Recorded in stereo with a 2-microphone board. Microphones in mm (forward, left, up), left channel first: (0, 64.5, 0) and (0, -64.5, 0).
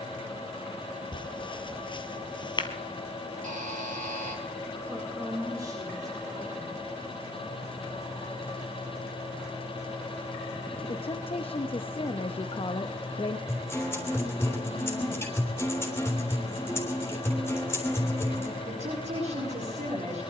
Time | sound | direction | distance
1.1 | footsteps | 40° left (ahead or behind) | 1.2 m
3.4 | a buzzer | 75° right (ahead or behind) | 2.0 m
4.9 | a woman speaking | 25° right (ahead or behind) | 8.5 m
10.9 | a woman speaking | 45° left (ahead or behind) | 0.7 m
13.5 | a guitar | 20° left (ahead or behind) | 3 m
18.6 | a woman speaking | 60° right (ahead or behind) | 6.5 m